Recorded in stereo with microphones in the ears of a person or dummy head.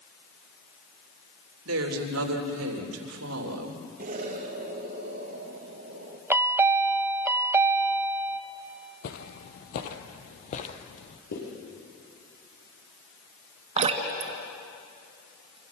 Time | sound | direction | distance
1.6 | a woman speaking | 85° right | 3.5 m
4.0 | an explosion | 45° right (ahead or behind) | 2.5 m
6.3 | a chime | 15° right (ahead or behind) | 1.0 m
9.0 | footsteps | 60° left (ahead or behind) | 2.5 m
11.3 | a zipper | 85° left | 10 m
13.8 | dripping | 35° right (ahead or behind) | 2.5 m